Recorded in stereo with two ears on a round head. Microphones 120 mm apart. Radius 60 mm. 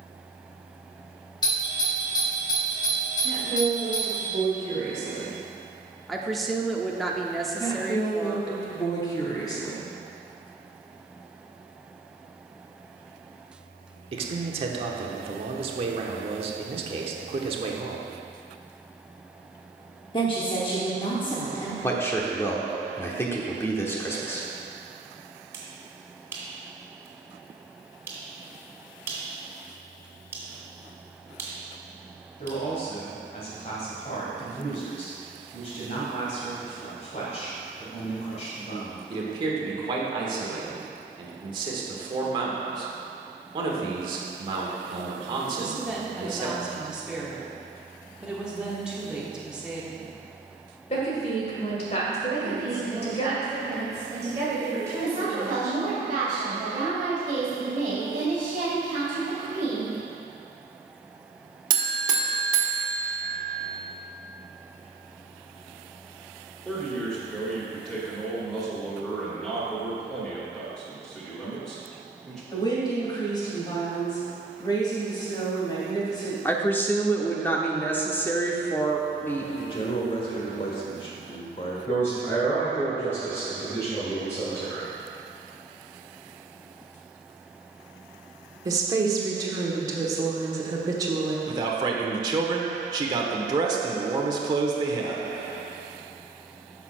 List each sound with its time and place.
1.4 s a doorbell: 30° left (ahead or behind), 2.5 m
3.2 s a woman speaking: 50° right (ahead or behind), 1.5 m
6.1 s a woman speaking: centre (ahead or behind), 0.7 m
7.6 s a woman speaking: 25° left (ahead or behind), 1.1 m
14.1 s a man speaking: 45° right (ahead or behind), 1.0 m
20.1 s a woman speaking: 35° left (ahead or behind), 1.1 m
21.8 s a man speaking: 15° left (ahead or behind), 1.1 m
25.5 s a finger snap: 20° right (ahead or behind), 2 m
32.4 s a man speaking: 50° left (ahead or behind), 2.5 m
39.1 s a man speaking: 35° right (ahead or behind), 1.5 m
45.6 s a woman speaking: 5° right (ahead or behind), 1.4 m
50.9 s a woman speaking: 45° left (ahead or behind), 1.6 m
52.3 s a woman speaking: 25° right (ahead or behind), 2 m
55.0 s a woman speaking: 40° right (ahead or behind), 2 m
61.7 s a buzzer: 35° right (ahead or behind), 1.6 m
66.7 s a man speaking: 5° left (ahead or behind), 1.5 m
72.5 s a woman speaking: 30° left (ahead or behind), 2 m
76.5 s a woman speaking: 15° left (ahead or behind), 0.8 m
79.6 s a man speaking: 40° left (ahead or behind), 1.5 m
81.9 s a man speaking: 15° left (ahead or behind), 2.5 m
88.7 s a woman speaking: 25° right (ahead or behind), 1.2 m
91.5 s a man speaking: 30° right (ahead or behind), 1.1 m